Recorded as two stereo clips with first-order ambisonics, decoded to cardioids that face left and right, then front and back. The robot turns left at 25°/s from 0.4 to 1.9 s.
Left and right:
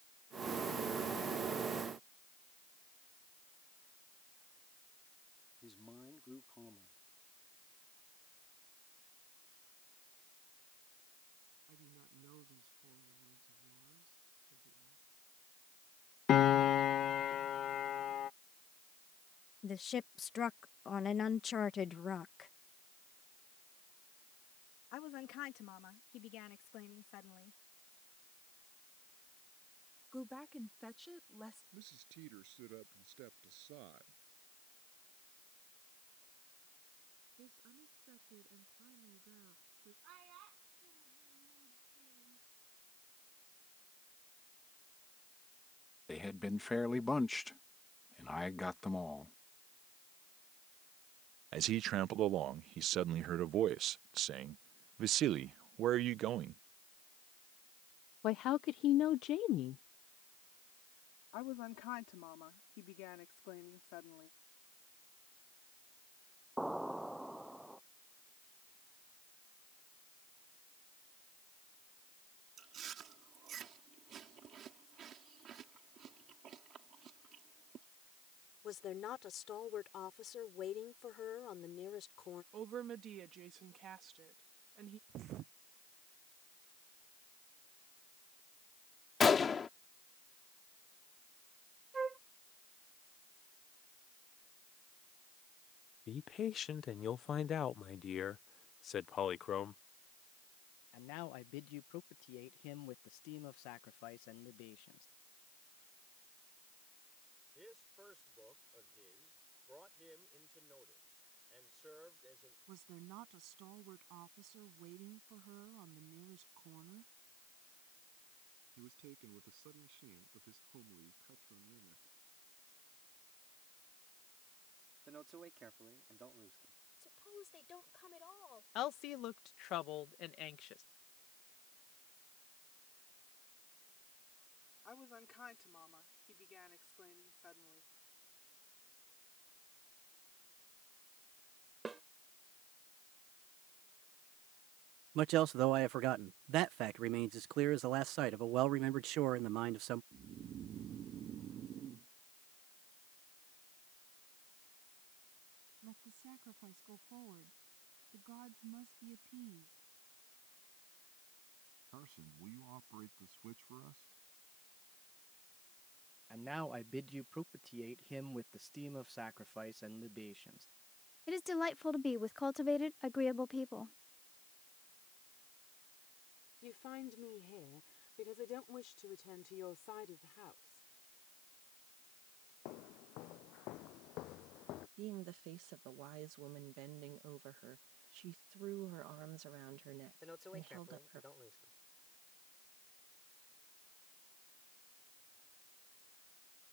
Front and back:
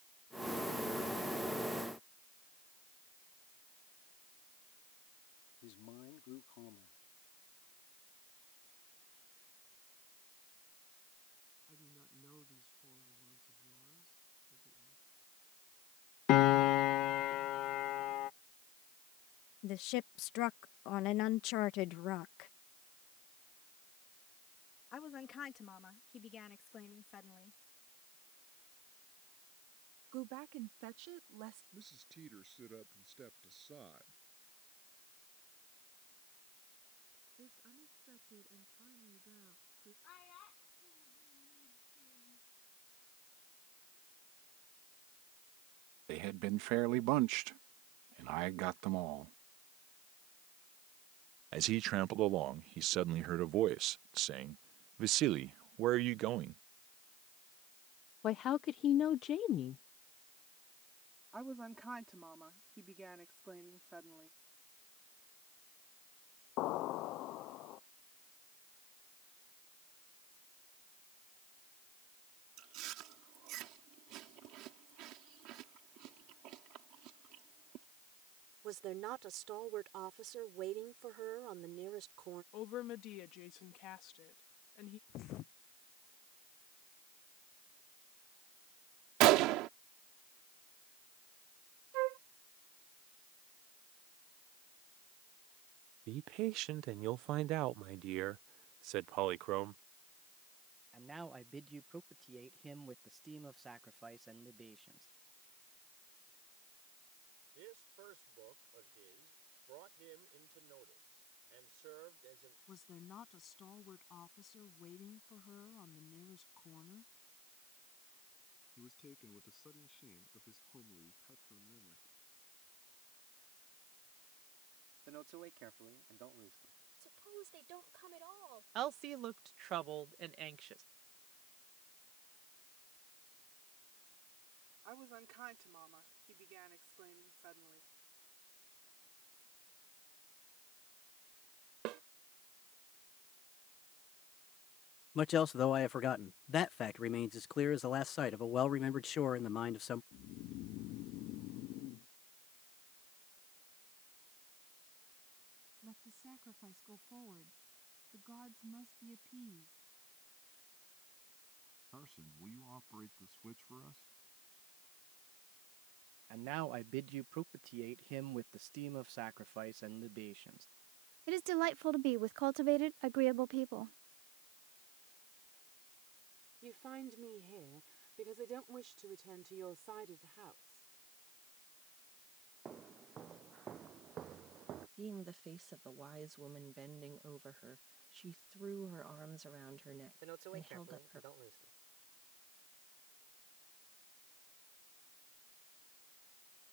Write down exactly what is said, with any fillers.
His mind grew calmer. I do not know these foreign words of yours, said the elf. The ship struck on an uncharted rock. I was unkind to Mama, he began exclaiming suddenly. Go back and fetch it, lest... Missus Teeter stood up and stepped aside. This unexpected and timely draft... I absolutely need to. They had been fairly bunched, and I got them all. As he trampled along, he suddenly heard a voice saying, Vasily, where are you going? Why, how could he know Jamie? I was unkind to Mama, he began exclaiming suddenly. Was there not a stalwart officer waiting for her on the nearest corner? Over Medea, Jason cast it, and he... Be patient and you'll find out, my dear, said Polychrome. And now I bid you propitiate him with the steam of sacrifice and libations. This first book of his brought him into notice, and served as an... Was there not a stalwart officer waiting for her on the nearest corner? He was taken with a sudden shame of his homely patronymic. The notes away carefully, and don't lose them. Suppose they don't come at all. Elsie looked troubled and anxious. I was unkind to Mama, he began exclaiming suddenly. Much else, though, I have forgotten. That fact remains as clear as the last sight of a well-remembered shore in the mind of some... Let the sacrifice go forward. The gods must be appeased. Carson, will you operate the switch for us? And now I bid you propitiate him with the steam of sacrifice and libations. It is delightful to be with cultivated, agreeable people. You find me here because I don't wish to return to your side of the house. Seeing the face of the wise woman bending over her, she threw her arms around her neck the notes away and held up her... Don't lose them.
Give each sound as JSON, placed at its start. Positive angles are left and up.
{"t": 5.6, "sound": "a man speaking", "azimuth_deg": 10}
{"t": 11.7, "sound": "a woman speaking", "azimuth_deg": -100}
{"t": 16.3, "sound": "a piano", "azimuth_deg": 35}
{"t": 19.6, "sound": "a woman speaking", "azimuth_deg": 25}
{"t": 24.9, "sound": "a woman speaking", "azimuth_deg": 60}
{"t": 30.1, "sound": "a woman speaking", "azimuth_deg": 180}
{"t": 31.7, "sound": "a man speaking", "azimuth_deg": -110}
{"t": 37.4, "sound": "a woman speaking", "azimuth_deg": -120}
{"t": 40.0, "sound": "a child speaking", "azimuth_deg": -50}
{"t": 46.1, "sound": "a man speaking", "azimuth_deg": 175}
{"t": 51.5, "sound": "a man speaking", "azimuth_deg": -140}
{"t": 58.2, "sound": "a woman speaking", "azimuth_deg": 50}
{"t": 61.3, "sound": "a woman speaking", "azimuth_deg": 100}
{"t": 66.6, "sound": "an explosion", "azimuth_deg": -5}
{"t": 72.6, "sound": "chewing", "azimuth_deg": -145}
{"t": 78.6, "sound": "a woman speaking", "azimuth_deg": 145}
{"t": 82.5, "sound": "a woman speaking", "azimuth_deg": -35}
{"t": 85.1, "sound": "a thud", "azimuth_deg": -40}
{"t": 89.2, "sound": "a gunshot", "azimuth_deg": 160}
{"t": 91.9, "sound": "a flute", "azimuth_deg": -165}
{"t": 96.1, "sound": "a man speaking", "azimuth_deg": 150}
{"t": 100.9, "sound": "a man speaking", "azimuth_deg": 100}
{"t": 107.5, "sound": "a man speaking", "azimuth_deg": -175}
{"t": 112.7, "sound": "a woman speaking", "azimuth_deg": -60}
{"t": 118.8, "sound": "a man speaking", "azimuth_deg": -75}
{"t": 125.1, "sound": "a man speaking", "azimuth_deg": -155}
{"t": 127.0, "sound": "a woman speaking", "azimuth_deg": 155}
{"t": 128.8, "sound": "a woman speaking", "azimuth_deg": 135}
{"t": 134.8, "sound": "a woman speaking", "azimuth_deg": 165}
{"t": 141.8, "sound": "a snare drum", "azimuth_deg": -165}
{"t": 145.2, "sound": "a man speaking", "azimuth_deg": -55}
{"t": 150.1, "sound": "snoring", "azimuth_deg": -35}
{"t": 155.8, "sound": "a woman speaking", "azimuth_deg": -100}
{"t": 161.9, "sound": "a man speaking", "azimuth_deg": -100}
{"t": 166.3, "sound": "a man speaking", "azimuth_deg": -175}
{"t": 171.3, "sound": "a woman speaking", "azimuth_deg": 170}
{"t": 176.6, "sound": "a woman speaking", "azimuth_deg": 125}
{"t": 182.7, "sound": "footsteps", "azimuth_deg": 115}
{"t": 185.0, "sound": "a woman speaking", "azimuth_deg": -110}
{"t": 190.2, "sound": "a man speaking", "azimuth_deg": 175}